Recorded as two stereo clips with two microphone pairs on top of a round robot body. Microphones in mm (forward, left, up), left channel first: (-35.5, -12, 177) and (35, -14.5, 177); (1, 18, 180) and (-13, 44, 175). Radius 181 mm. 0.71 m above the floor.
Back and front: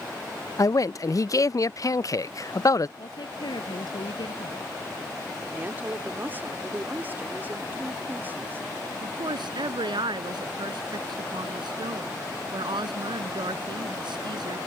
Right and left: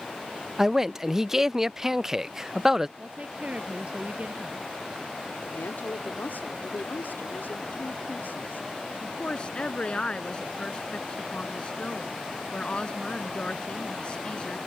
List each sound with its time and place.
0.6 s a man speaking: 175° left
3.0 s a woman speaking: 160° left
5.5 s a woman speaking: 65° right
9.0 s a woman speaking: 5° right